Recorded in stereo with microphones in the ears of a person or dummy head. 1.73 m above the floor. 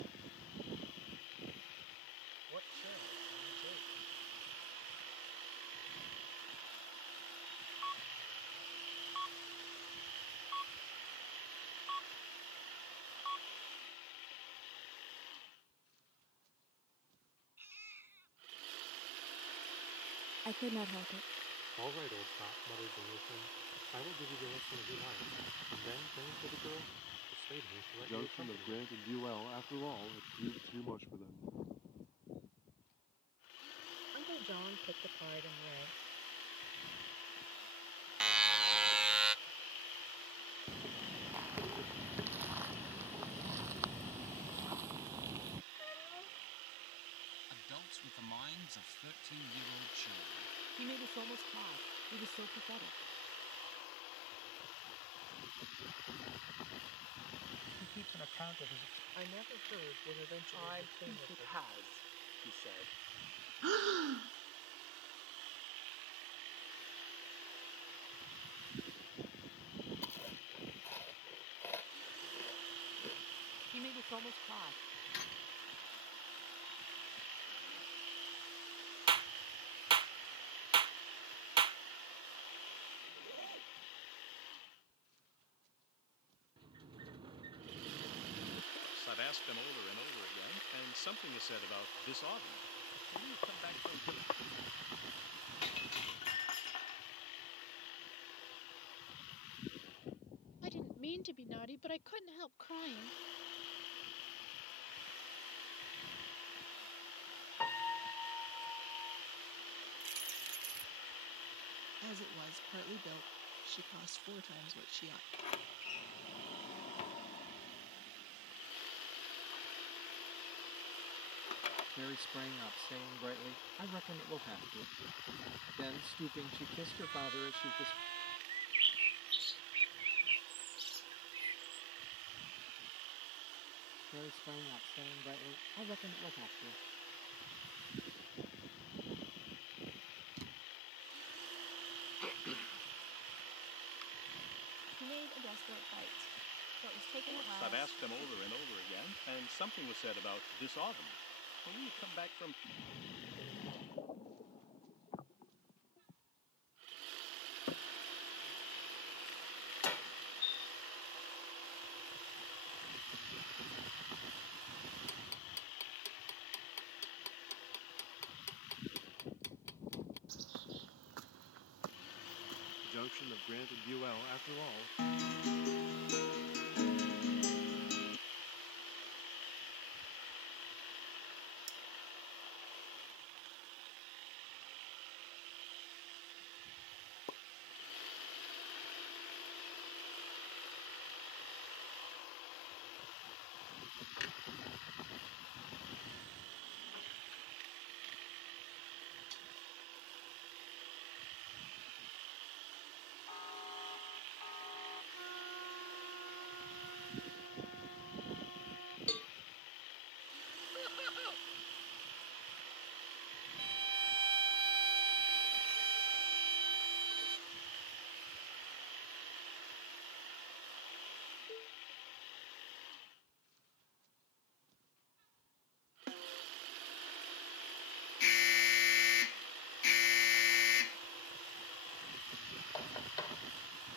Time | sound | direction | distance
2.5 | a man speaking | 65° right (ahead or behind) | ?
7.8 | a camera shutter | 5° right (ahead or behind) | ?
17.6 | a baby crying | 15° right (ahead or behind) | ?
20.4 | a woman speaking | 10° right (ahead or behind) | ?
21.8 | a man speaking | 10° right (ahead or behind) | ?
28.0 | a man speaking | 20° left (ahead or behind) | ?
34.1 | a woman speaking | 45° right (ahead or behind) | ?
38.2 | a buzzer | 5° right (ahead or behind) | ?
40.7 | footsteps | 10° right (ahead or behind) | ?
45.7 | a child speaking | 15° left (ahead or behind) | ?
47.5 | a man speaking | 80° right | ?
50.8 | a woman speaking | 35° right (ahead or behind) | ?
57.8 | a man speaking | 15° left (ahead or behind) | ?
59.1 | a woman speaking | 45° right (ahead or behind) | ?
60.5 | a man speaking | 15° right (ahead or behind) | ?
63.6 | breathing | 60° right (ahead or behind) | ?
70.0 | chewing | 15° left (ahead or behind) | ?
73.7 | a woman speaking | 15° right (ahead or behind) | ?
75.1 | a squeak | 60° left (ahead or behind) | ?
79.1 | a clap | 25° right (ahead or behind) | ?
83.0 | a zipper | 85° right | ?
86.6 | a sliding door | 30° right (ahead or behind) | ?
88.7 | a man speaking | 70° left (ahead or behind) | ?
93.2 | knocking | 40° left (ahead or behind) | ?
95.6 | breaking glass | 35° left (ahead or behind) | ?
100.6 | a woman speaking | 40° left (ahead or behind) | ?
107.6 | a piano | 10° left (ahead or behind) | ?
110.0 | keys jangling | 65° right (ahead or behind) | ?
112.0 | a woman speaking | 55° right (ahead or behind) | ?
115.3 | a sliding door | 35° left (ahead or behind) | ?
122.0 | a man speaking | 5° right (ahead or behind) | ?
127.0 | a trumpet | 55° right (ahead or behind) | ?
128.5 | a bird | 30° right (ahead or behind) | ?
134.1 | a man speaking | 20° right (ahead or behind) | ?
140.4 | a thud | 65° right (ahead or behind) | ?
142.2 | throat clearing | 5° left (ahead or behind) | ?
145.0 | a woman speaking | 35° right (ahead or behind) | ?
147.3 | a man speaking | 35° left (ahead or behind) | ?
152.6 | a splash | 30° left (ahead or behind) | ?
157.7 | a crack | 70° left (ahead or behind) | ?
159.8 | hammering | 10° left (ahead or behind) | ?
165.1 | ticking | 20° left (ahead or behind) | ?
170.3 | a bird | 70° right (ahead or behind) | ?
172.8 | a man speaking | 45° left (ahead or behind) | ?
175.0 | a guitar | 55° left (ahead or behind) | ?
181.7 | cutlery clinking | 60° right (ahead or behind) | ?
187.3 | a pop | 35° left (ahead or behind) | ?
194.2 | a clunk | 75° left (ahead or behind) | ?
199.3 | a snare drum | 60° right (ahead or behind) | ?
203.3 | a buzzer | 30° left (ahead or behind) | ?
205.1 | a flute | 65° right (ahead or behind) | ?
209.1 | a cowbell | 5° left (ahead or behind) | ?
210.7 | laughter | 5° right (ahead or behind) | ?
213.6 | a violin | 25° right (ahead or behind) | ?
221.5 | a cowbell | 30° left (ahead or behind) | ?
226.1 | a snare drum | 50° right (ahead or behind) | ?
228.2 | an alarm | 60° left (ahead or behind) | ?
232.8 | knocking | 25° left (ahead or behind) | ?